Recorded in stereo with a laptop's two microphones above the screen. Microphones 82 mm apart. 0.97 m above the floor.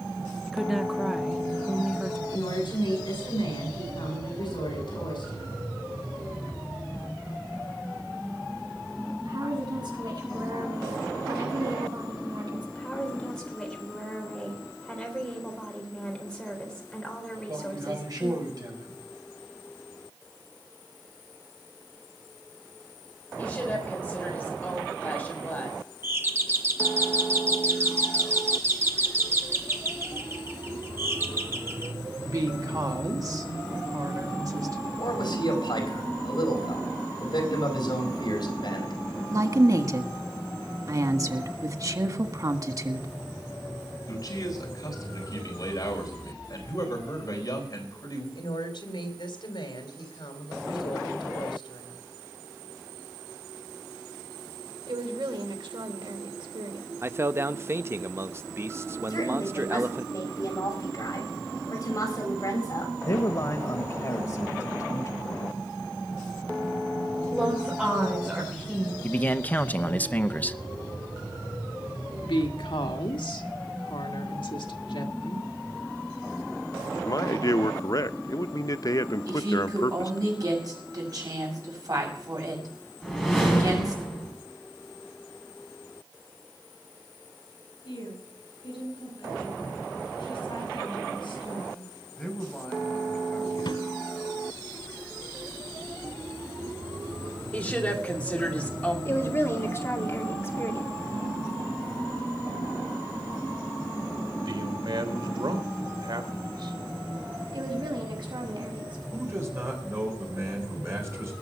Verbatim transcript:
He could not cry, only her throat. In order to meet this command, he commonly resorted to oyster. Power is against which Power is against which Murray had every able-bodied man in service and all their resources. He should have considered his own flesh and blood. Because Harder insisted. Or was he a piker, a little fellow, the victim of his own fears and vanity? Like a native, I answered with cheerful promptitude. Lucia is accustomed to keeping late hours with me, and who ever heard of a young and pretty... In order to meet this demand, he commonly resorted to oystering. It was really an extraordinary experience. I fell down fainting amongst beasts when the monster elephant... the Amalfi tribe, or Tommaso Lorenzo. They relied on kerosene to Close eyes are keen. He began counting on his fingers. Because, Coroner insisted gently. If my idea were correct, it would mean that they had been put there on purpose. If he could only get the chance to fight for it against... Here, he didn't look at me. She sat there and stood. They were lying. He should have considered his own... It was really an extraordinary experience. The young man was drunk. It happens. It was really an extraordinary experience. Who does not know the man who masters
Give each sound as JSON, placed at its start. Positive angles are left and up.
{"t": 0.5, "sound": "a woman speaking", "side_deg": -5, "distance_m": 0.6}
{"t": 2.3, "sound": "a woman speaking", "side_deg": 65, "distance_m": 7.5}
{"t": 9.2, "sound": "a woman speaking", "side_deg": -70, "distance_m": 7.5}
{"t": 12.8, "sound": "a woman speaking", "side_deg": 10, "distance_m": 4.0}
{"t": 17.3, "sound": "a man speaking", "side_deg": -50, "distance_m": 5.0}
{"t": 23.4, "sound": "a woman speaking", "side_deg": 20, "distance_m": 4.0}
{"t": 26.0, "sound": "a doorbell", "side_deg": -30, "distance_m": 0.9}
{"t": 32.2, "sound": "a woman speaking", "side_deg": -45, "distance_m": 1.7}
{"t": 35.0, "sound": "a man speaking", "side_deg": 60, "distance_m": 4.5}
{"t": 39.3, "sound": "a woman speaking", "side_deg": -45, "distance_m": 1.6}
{"t": 44.1, "sound": "a man speaking", "side_deg": 50, "distance_m": 4.5}
{"t": 48.4, "sound": "a woman speaking", "side_deg": 75, "distance_m": 3.0}
{"t": 54.9, "sound": "a woman speaking", "side_deg": -80, "distance_m": 3.0}
{"t": 57.0, "sound": "a man speaking", "side_deg": -30, "distance_m": 0.7}
{"t": 59.1, "sound": "a woman speaking", "side_deg": 40, "distance_m": 6.0}
{"t": 63.0, "sound": "a man speaking", "side_deg": 45, "distance_m": 1.2}
{"t": 67.3, "sound": "a woman speaking", "side_deg": -10, "distance_m": 4.5}
{"t": 69.0, "sound": "a man speaking", "side_deg": 20, "distance_m": 0.6}
{"t": 72.2, "sound": "a woman speaking", "side_deg": 75, "distance_m": 1.6}
{"t": 77.0, "sound": "a man speaking", "side_deg": 45, "distance_m": 0.6}
{"t": 79.2, "sound": "a woman speaking", "side_deg": -45, "distance_m": 6.5}
{"t": 83.0, "sound": "a whoosh", "side_deg": 0, "distance_m": 4.0}
{"t": 87.8, "sound": "a woman speaking", "side_deg": 70, "distance_m": 9.0}
{"t": 92.2, "sound": "a man speaking", "side_deg": 5, "distance_m": 4.5}
{"t": 93.6, "sound": "a drawer", "side_deg": 70, "distance_m": 1.5}
{"t": 97.5, "sound": "a woman speaking", "side_deg": 15, "distance_m": 2.5}
{"t": 99.0, "sound": "a woman speaking", "side_deg": 30, "distance_m": 1.9}
{"t": 104.5, "sound": "a man speaking", "side_deg": -75, "distance_m": 3.0}
{"t": 107.5, "sound": "a woman speaking", "side_deg": -70, "distance_m": 5.5}
{"t": 109.1, "sound": "a man speaking", "side_deg": -35, "distance_m": 3.5}